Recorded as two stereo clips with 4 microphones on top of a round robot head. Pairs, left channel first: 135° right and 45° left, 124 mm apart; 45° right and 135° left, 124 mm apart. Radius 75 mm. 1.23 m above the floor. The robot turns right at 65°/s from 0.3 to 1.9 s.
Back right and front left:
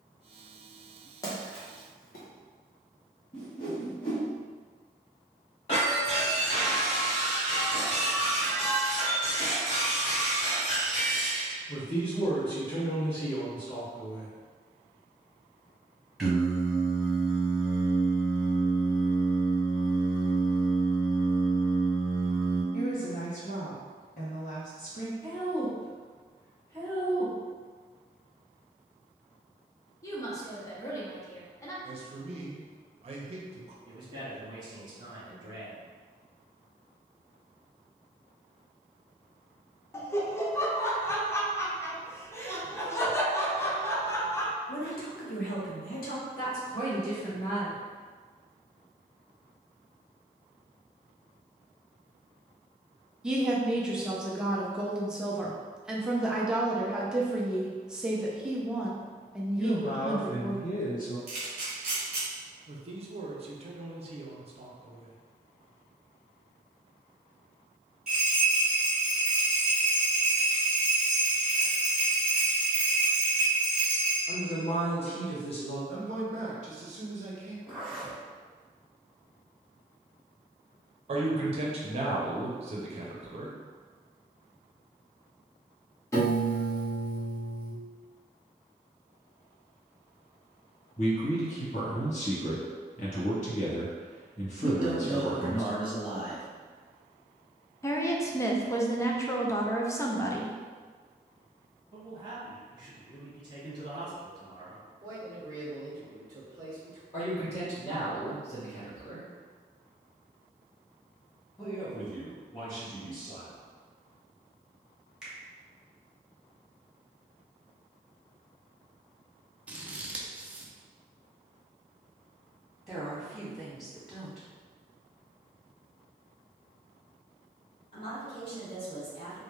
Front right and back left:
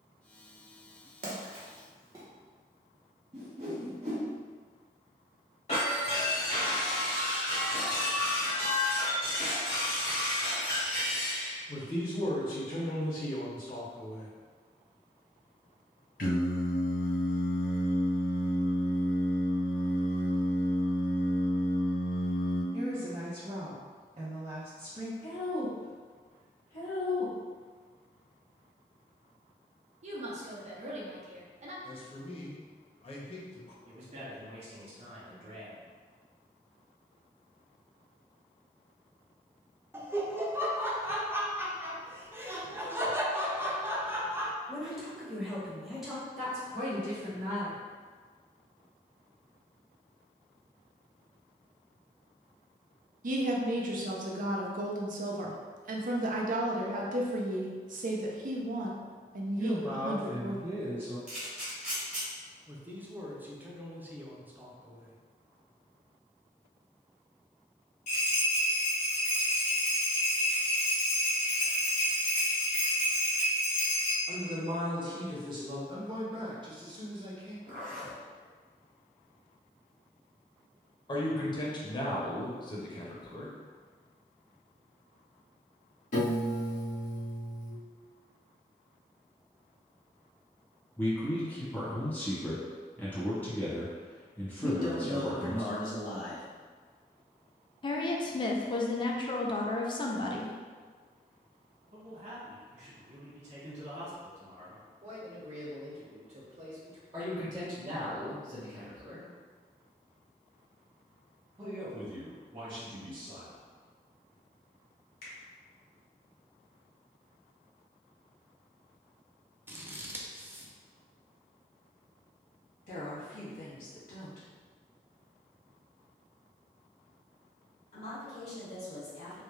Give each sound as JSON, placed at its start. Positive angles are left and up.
{"t": 1.2, "sound": "a splash", "azimuth_deg": 160, "distance_m": 0.8}
{"t": 3.3, "sound": "a whoosh", "azimuth_deg": 175, "distance_m": 0.8}
{"t": 5.7, "sound": "breaking glass", "azimuth_deg": -90, "distance_m": 1.9}
{"t": 11.7, "sound": "a man speaking", "azimuth_deg": -85, "distance_m": 1.7}
{"t": 16.2, "sound": "singing", "azimuth_deg": -45, "distance_m": 1.9}
{"t": 22.7, "sound": "a woman speaking", "azimuth_deg": -170, "distance_m": 0.6}
{"t": 25.2, "sound": "a woman speaking", "azimuth_deg": -65, "distance_m": 1.5}
{"t": 30.0, "sound": "a woman speaking", "azimuth_deg": 160, "distance_m": 0.9}
{"t": 31.8, "sound": "a man speaking", "azimuth_deg": 0, "distance_m": 0.7}
{"t": 33.9, "sound": "a man speaking", "azimuth_deg": 95, "distance_m": 0.8}
{"t": 39.9, "sound": "laughter", "azimuth_deg": -175, "distance_m": 0.6}
{"t": 44.7, "sound": "a woman speaking", "azimuth_deg": -135, "distance_m": 1.0}
{"t": 46.4, "sound": "a woman speaking", "azimuth_deg": 155, "distance_m": 1.3}
{"t": 53.2, "sound": "a woman speaking", "azimuth_deg": 130, "distance_m": 0.6}
{"t": 59.6, "sound": "a man speaking", "azimuth_deg": -150, "distance_m": 1.0}
{"t": 61.3, "sound": "a camera shutter", "azimuth_deg": 55, "distance_m": 1.0}
{"t": 62.7, "sound": "a man speaking", "azimuth_deg": 60, "distance_m": 0.7}
{"t": 68.1, "sound": "a bell", "azimuth_deg": -40, "distance_m": 1.3}
{"t": 74.3, "sound": "a woman speaking", "azimuth_deg": -175, "distance_m": 0.9}
{"t": 75.9, "sound": "a man speaking", "azimuth_deg": 80, "distance_m": 0.8}
{"t": 77.7, "sound": "a zipper", "azimuth_deg": 135, "distance_m": 1.5}
{"t": 81.1, "sound": "a man speaking", "azimuth_deg": 10, "distance_m": 0.7}
{"t": 86.1, "sound": "a piano", "azimuth_deg": -65, "distance_m": 1.5}
{"t": 91.0, "sound": "a man speaking", "azimuth_deg": -120, "distance_m": 1.3}
{"t": 94.6, "sound": "a man speaking", "azimuth_deg": -35, "distance_m": 1.4}
{"t": 97.8, "sound": "a woman speaking", "azimuth_deg": -75, "distance_m": 0.5}
{"t": 101.9, "sound": "a man speaking", "azimuth_deg": 100, "distance_m": 1.2}
{"t": 105.0, "sound": "a man speaking", "azimuth_deg": 100, "distance_m": 1.0}
{"t": 107.1, "sound": "a man speaking", "azimuth_deg": -175, "distance_m": 1.2}
{"t": 111.6, "sound": "a man speaking", "azimuth_deg": 175, "distance_m": 1.0}
{"t": 115.2, "sound": "a finger snap", "azimuth_deg": -40, "distance_m": 1.1}
{"t": 119.7, "sound": "scissors", "azimuth_deg": 100, "distance_m": 0.6}
{"t": 122.9, "sound": "a woman speaking", "azimuth_deg": -45, "distance_m": 1.7}
{"t": 127.9, "sound": "a woman speaking", "azimuth_deg": -85, "distance_m": 1.8}